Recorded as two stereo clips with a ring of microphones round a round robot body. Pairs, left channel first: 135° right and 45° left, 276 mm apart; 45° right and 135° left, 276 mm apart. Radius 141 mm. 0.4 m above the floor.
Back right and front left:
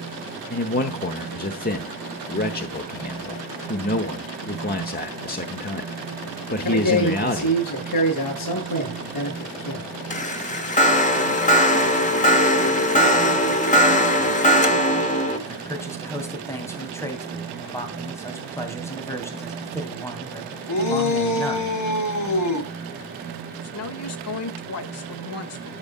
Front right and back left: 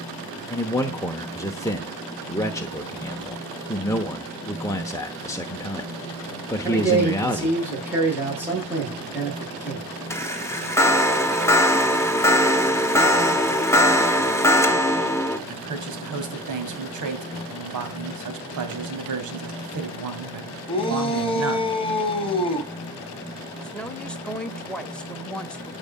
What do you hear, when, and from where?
0.5 s a man speaking: 115° right, 1.0 m
6.7 s a man speaking: 140° right, 6.5 m
10.1 s a chime: 115° right, 1.4 m
15.5 s a man speaking: 145° left, 2.5 m
20.7 s a shout: 115° right, 2 m
23.6 s a woman speaking: 130° right, 1.4 m